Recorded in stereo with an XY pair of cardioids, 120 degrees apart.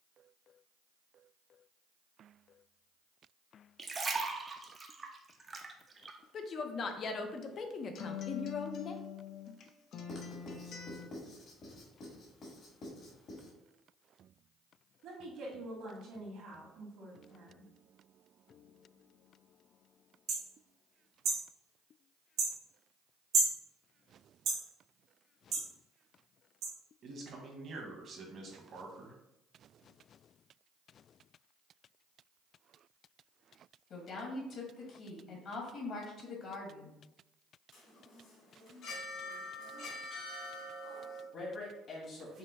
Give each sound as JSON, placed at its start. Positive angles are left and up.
{"t": 3.8, "sound": "a splash", "azimuth_deg": -25, "distance_m": 0.6}
{"t": 6.3, "sound": "a woman speaking", "azimuth_deg": 45, "distance_m": 0.6}
{"t": 8.0, "sound": "a guitar", "azimuth_deg": 60, "distance_m": 0.5}
{"t": 10.1, "sound": "writing", "azimuth_deg": 50, "distance_m": 1.5}
{"t": 15.0, "sound": "a woman speaking", "azimuth_deg": -70, "distance_m": 2.0}
{"t": 20.3, "sound": "hammering", "azimuth_deg": -70, "distance_m": 1.2}
{"t": 27.0, "sound": "a man speaking", "azimuth_deg": -50, "distance_m": 1.3}
{"t": 33.9, "sound": "a woman speaking", "azimuth_deg": 55, "distance_m": 1.6}
{"t": 37.7, "sound": "a chime", "azimuth_deg": 65, "distance_m": 2.5}
{"t": 41.3, "sound": "a man speaking", "azimuth_deg": 55, "distance_m": 1.6}